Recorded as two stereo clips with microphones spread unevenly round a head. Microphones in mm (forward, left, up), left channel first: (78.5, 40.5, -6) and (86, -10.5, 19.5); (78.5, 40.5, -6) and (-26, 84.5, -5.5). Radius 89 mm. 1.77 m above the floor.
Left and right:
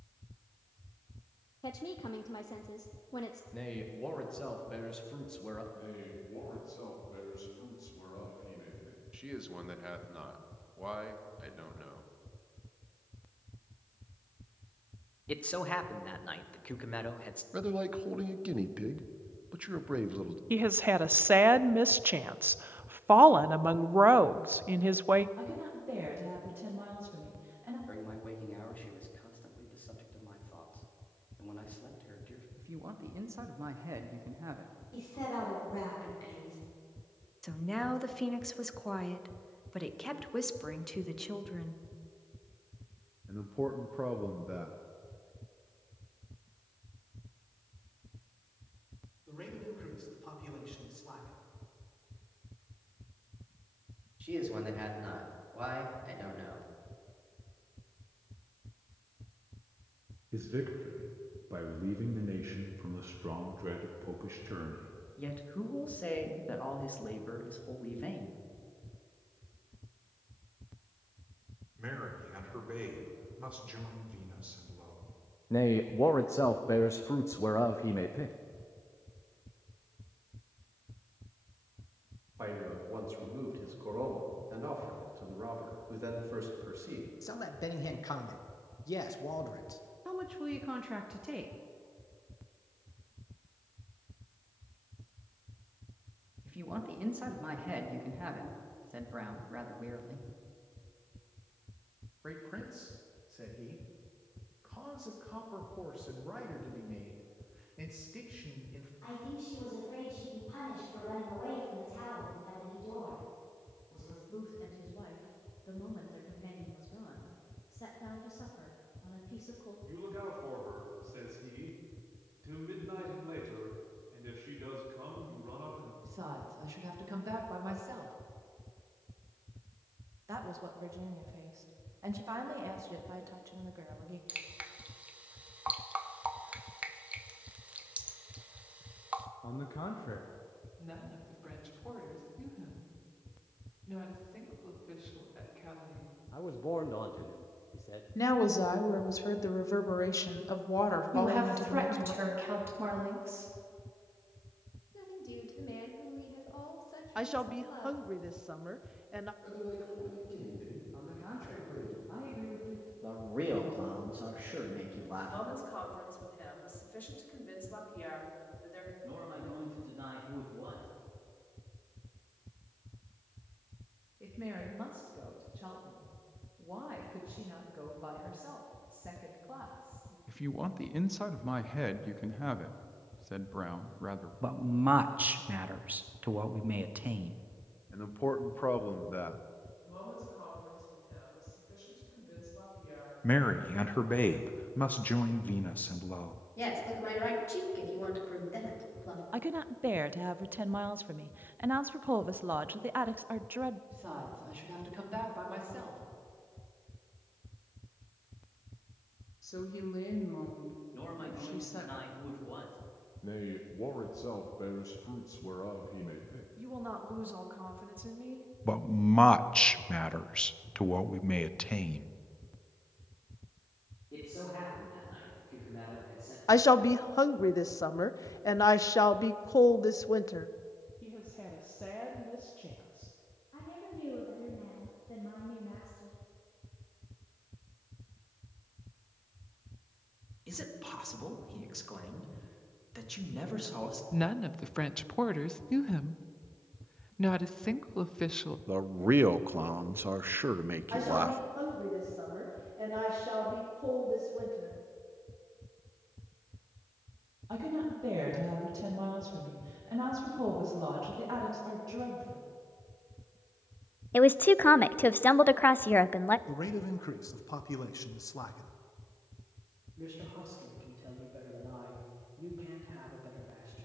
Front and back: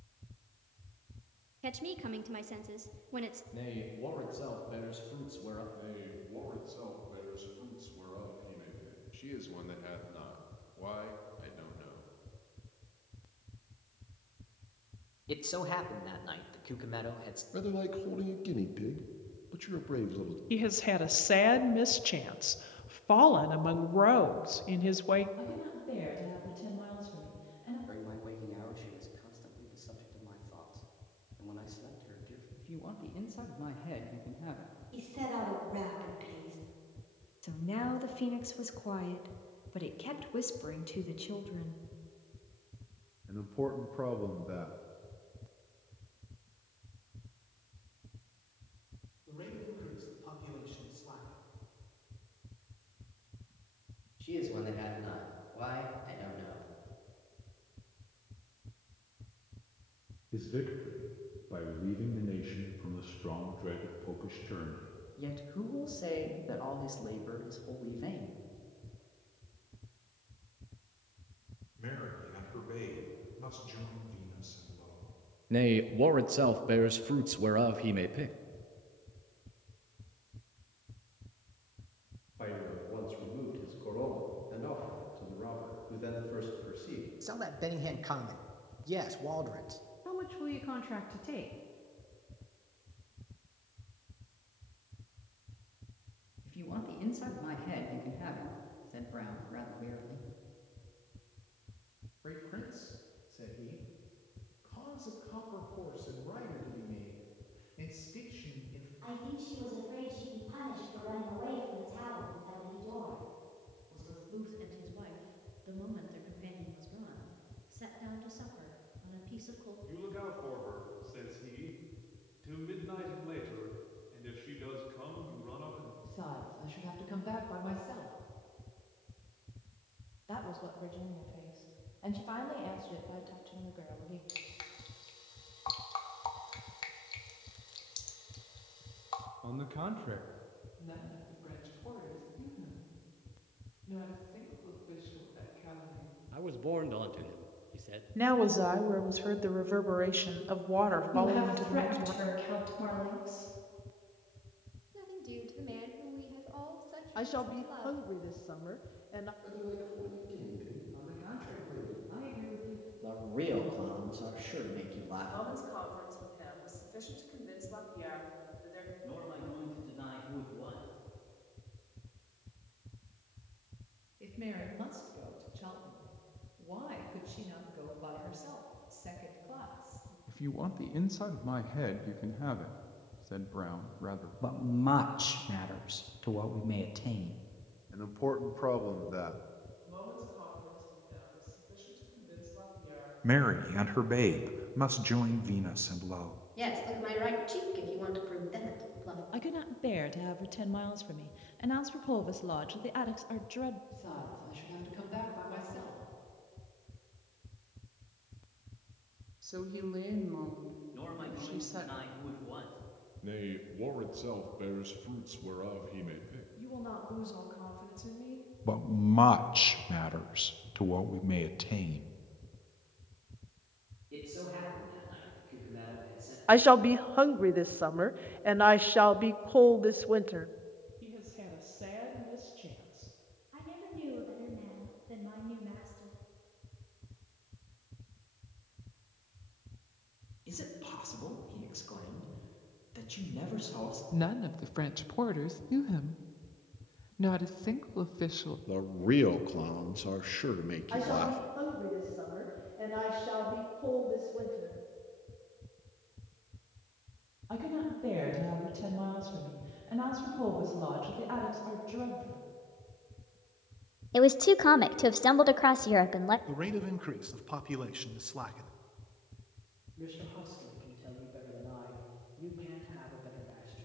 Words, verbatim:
Catch me coming to my senses when it's Nay, war itself bears fruits whereof. Nay, war itself bears fruits whereof he may think. She is one that hath not. Why, I don't know. It so happened that night that Cucumetto had rather like holding a guinea pig, but you're a brave little. He has had a sad mischance, fallen among rogues in his way. I could not bear to have her ten miles from me, and during my waking hours she was constantly the subject of my thoughts. And when I slept, her dear. If you want the inside of my head, you can have it. He set out a rapid pace. So now the phoenix was quiet, but it kept whispering to the children. An important problem, that. The rate of increase of the population is slackening. She is one that hath not. Why, I don't know. His victory, by relieving the nation from the strong dread of popish tyranny. Yet who will say that all his labor is wholly vain? Mary and her babe must join Venus in love. Nay, war itself bears fruits whereof he may pick. Pyro at once removed his corolla and offered it to the robber, who then first perceived. Sell that Benningham convent. Yes, Waldron's. How much will you contract to take? If you want the inside of my head, you can have it, said Brown rather wearily. Great prince, said he, cause a copper horse and rider to be made, and stitch me in. I think she was afraid she'd be punished for running away from the tower without any door. Booth and his wife, the moment their companion was gone, sat down to supper on a piece of cold. You look out for her, says he, till midnight and later, and if she does come, you run up and. Besides, I should have to come back by myself. That was what Virginia faced, and she finally answered it by touching the girl he. On the contrary. None of the French courtiers knew him. Not a single official at Calais. I was born to London, he said. Now was I where was heard the reverberation of water falling into the. You have threatened her, Count Marlanx. Nothing dear to the man whom we have all such. I shall be love. Hungry this summer, and I. Rather like holding a guinea pig. On the contrary, lady, I agree with you. The real clowns are sure to make you laugh. The moment's conference with him was sufficient to convince Lapierre that there. Nor am I going to deny who it was. If Mary must go to Cheltenham, why could she not go by herself, second class? If you want the inside of my head, you can have it, said Brown, rather. But much matters to what we may attain. An important problem, that. The moment's conference with him was sufficient to convince Lapierre. Mary and her babe must join Venus in love. Yes, look at my right cheek if you want to prove that, Fluff. I could not bear to have her ten miles from me, and as for Pulvis Lodge, the attics are dread. Besides, I should have to come back by myself. So he lay in London. Nor am I going to deny who it was. Nay, war itself bears fruits whereof he may pick. You will not lose all confidence in me? But much matters to what we may attain. It so happened that night that Cucumetto had said, I shall be hungry this summer, and I shall be cold this winter. He has had a sad mischance. I never knew a better man than my new master. Is it possible, he exclaimed, that you never saw us? None of the French porters knew him. Not a single official. The real clowns are sure to make you laugh. I shall be hungry this summer, and I shall be cold this winter. I could not bear to have her ten miles from me, and as for Pulvis Lodge, the attics are dreadful. It was too comic to have stumbled across Europe and let. The rate of increase of population is slackening. Mister Huston can tell you better than I. You can't have a better master.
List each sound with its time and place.
1.6 s a woman speaking: 160° left, 0.7 m
3.5 s a man speaking: 15° left, 1.7 m
5.7 s a man speaking: 105° left, 4.5 m
9.1 s a man speaking: 15° right, 1.8 m
15.3 s a man speaking: 25° left, 1.3 m
17.5 s a man speaking: 40° right, 1.0 m
20.5 s a woman speaking: 35° right, 0.6 m
25.4 s a woman speaking: 40° right, 2.5 m
27.9 s a man speaking: 30° left, 3.5 m
32.6 s a man speaking: 80° right, 1.2 m
34.9 s a woman speaking: 135° left, 5 m
37.4 s a woman speaking: straight ahead, 1.4 m
43.3 s a man speaking: 120° right, 0.6 m
49.3 s a man speaking: 15° left, 6 m
54.2 s a man speaking: 20° right, 4.5 m
60.3 s a man speaking: 90° right, 1.2 m
65.2 s a woman speaking: 30° left, 2 m
71.8 s a man speaking: 25° right, 4.5 m
75.5 s a man speaking: 175° left, 0.5 m
82.4 s a man speaking: 65° right, 3 m
87.2 s a man speaking: 100° left, 1.0 m
90.0 s a woman speaking: 90° right, 0.8 m
96.5 s a man speaking: 25° right, 2.5 m
102.2 s a man speaking: straight ahead, 2 m
109.0 s a man speaking: 105° left, 8 m
114.3 s a woman speaking: 160° left, 3 m
119.9 s a man speaking: 115° right, 3.5 m
126.0 s a woman speaking: 90° right, 2.5 m
130.3 s a woman speaking: 90° right, 1.8 m
134.3 s dripping: 70° right, 0.9 m
139.4 s a man speaking: 125° left, 0.9 m
140.8 s a woman speaking: 25° left, 4.5 m
146.3 s a man speaking: 160° left, 0.7 m
148.2 s a woman speaking: 85° left, 1.3 m
151.1 s a woman speaking: 45° right, 3 m
154.9 s a woman speaking: 105° left, 2.5 m
157.2 s a woman speaking: 60° right, 0.6 m
159.4 s a man speaking: 65° left, 6 m
160.9 s a man speaking: 165° right, 2.5 m
163.0 s a man speaking: 150° right, 2 m
165.2 s a woman speaking: 40° left, 5 m
169.0 s a man speaking: 95° right, 3.5 m
174.2 s a woman speaking: 155° right, 2 m
180.3 s a man speaking: 45° right, 0.7 m
184.4 s a man speaking: 80° right, 0.8 m
187.9 s a man speaking: 40° left, 1.1 m
189.8 s a woman speaking: 115° left, 6.5 m
193.2 s a man speaking: 170° right, 0.6 m
196.6 s a woman speaking: 65° left, 5.5 m
199.3 s a woman speaking: 45° right, 0.7 m
203.9 s a woman speaking: 25° right, 4.5 m
209.4 s a woman speaking: 105° left, 2 m
210.9 s a man speaking: 50° left, 3.5 m
213.2 s a man speaking: 170° left, 1.0 m
216.6 s a woman speaking: 35° right, 2.5 m
218.7 s a man speaking: 5° left, 0.7 m
224.1 s a man speaking: 165° left, 4 m
226.5 s a woman speaking: 80° left, 0.6 m
231.0 s a woman speaking: 165° right, 1.1 m
233.5 s a woman speaking: 145° left, 2 m
240.5 s a man speaking: 5° left, 3 m
244.1 s a woman speaking: 15° right, 0.5 m
248.7 s a man speaking: 45° right, 0.6 m
250.9 s a woman speaking: 130° right, 3.5 m
257.5 s a woman speaking: 130° right, 2.5 m
264.1 s a woman speaking: 30° left, 0.5 m
266.5 s a man speaking: 80° left, 0.9 m
270.0 s a man speaking: 130° right, 3.5 m